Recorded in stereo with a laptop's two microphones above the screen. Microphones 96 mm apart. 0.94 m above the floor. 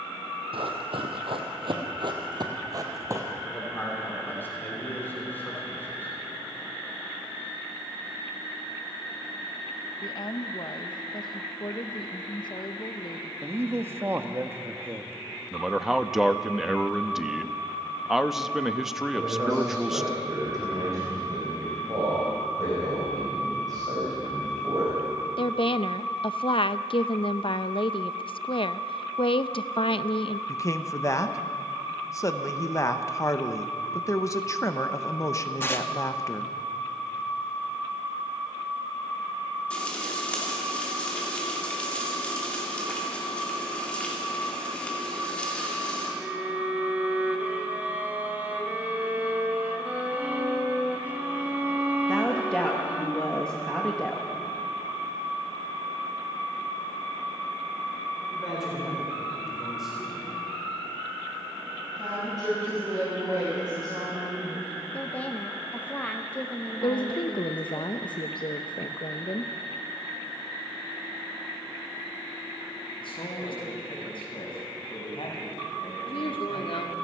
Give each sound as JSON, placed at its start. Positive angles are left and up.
{"t": 0.5, "sound": "running footsteps", "side_deg": -70, "distance_m": 2.5}
{"t": 3.5, "sound": "a man speaking", "side_deg": 20, "distance_m": 3.5}
{"t": 10.0, "sound": "a woman speaking", "side_deg": 50, "distance_m": 0.9}
{"t": 13.4, "sound": "a man speaking", "side_deg": -25, "distance_m": 1.4}
{"t": 15.5, "sound": "a man speaking", "side_deg": -5, "distance_m": 0.9}
{"t": 19.1, "sound": "a man speaking", "side_deg": -40, "distance_m": 4.5}
{"t": 25.4, "sound": "a woman speaking", "side_deg": 65, "distance_m": 0.6}
{"t": 30.5, "sound": "a man speaking", "side_deg": 35, "distance_m": 1.0}
{"t": 35.6, "sound": "tearing paper", "side_deg": 20, "distance_m": 0.8}
{"t": 39.7, "sound": "frying", "side_deg": 10, "distance_m": 3.0}
{"t": 46.2, "sound": "a violin", "side_deg": -15, "distance_m": 2.0}
{"t": 52.1, "sound": "a woman speaking", "side_deg": 10, "distance_m": 1.2}
{"t": 58.3, "sound": "a man speaking", "side_deg": -5, "distance_m": 3.5}
{"t": 62.0, "sound": "a woman speaking", "side_deg": -45, "distance_m": 7.0}
{"t": 64.9, "sound": "a woman speaking", "side_deg": 15, "distance_m": 0.8}
{"t": 66.8, "sound": "a woman speaking", "side_deg": 55, "distance_m": 0.8}
{"t": 73.0, "sound": "a man speaking", "side_deg": 60, "distance_m": 5.5}
{"t": 76.0, "sound": "a woman speaking", "side_deg": 70, "distance_m": 2.0}